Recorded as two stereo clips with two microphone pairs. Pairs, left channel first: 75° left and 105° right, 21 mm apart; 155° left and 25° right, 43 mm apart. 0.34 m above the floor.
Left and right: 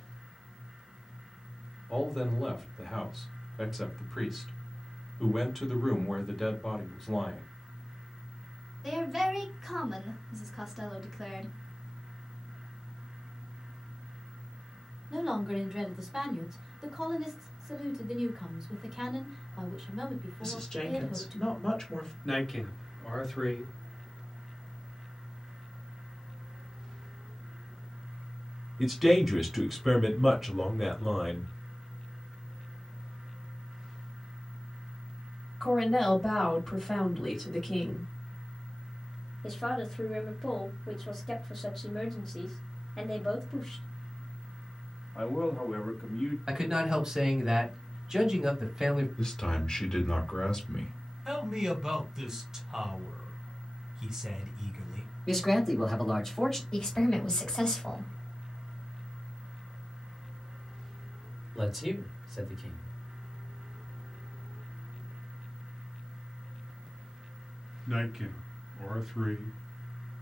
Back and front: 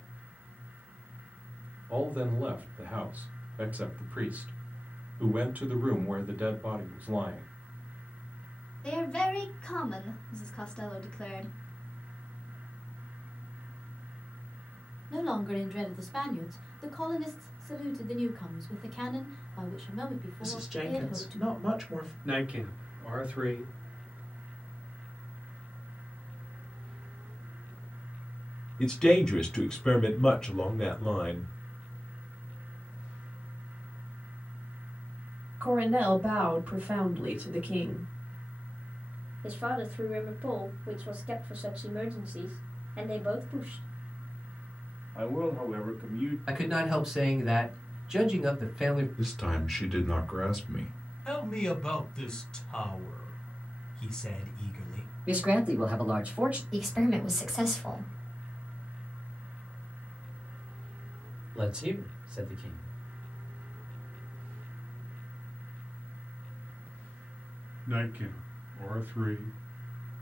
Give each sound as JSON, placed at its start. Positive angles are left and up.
{"t": 1.9, "sound": "a man speaking", "azimuth_deg": -10, "distance_m": 1.1}
{"t": 8.8, "sound": "a woman speaking", "azimuth_deg": -170, "distance_m": 1.2}
{"t": 15.1, "sound": "a woman speaking", "azimuth_deg": -115, "distance_m": 1.0}
{"t": 20.4, "sound": "a woman speaking", "azimuth_deg": 50, "distance_m": 1.3}
{"t": 22.2, "sound": "a man speaking", "azimuth_deg": 5, "distance_m": 1.3}
{"t": 28.8, "sound": "a man speaking", "azimuth_deg": 170, "distance_m": 1.3}
{"t": 35.6, "sound": "a woman speaking", "azimuth_deg": 20, "distance_m": 1.9}
{"t": 39.4, "sound": "a woman speaking", "azimuth_deg": 15, "distance_m": 1.1}
{"t": 45.1, "sound": "a man speaking", "azimuth_deg": 20, "distance_m": 1.7}
{"t": 46.5, "sound": "a man speaking", "azimuth_deg": -85, "distance_m": 0.9}
{"t": 49.2, "sound": "a man speaking", "azimuth_deg": 55, "distance_m": 1.4}
{"t": 51.2, "sound": "a man speaking", "azimuth_deg": -150, "distance_m": 1.0}
{"t": 55.3, "sound": "a man speaking", "azimuth_deg": 10, "distance_m": 1.8}
{"t": 56.7, "sound": "a woman speaking", "azimuth_deg": 60, "distance_m": 1.7}
{"t": 61.5, "sound": "a man speaking", "azimuth_deg": -25, "distance_m": 0.9}
{"t": 67.9, "sound": "a man speaking", "azimuth_deg": -35, "distance_m": 1.9}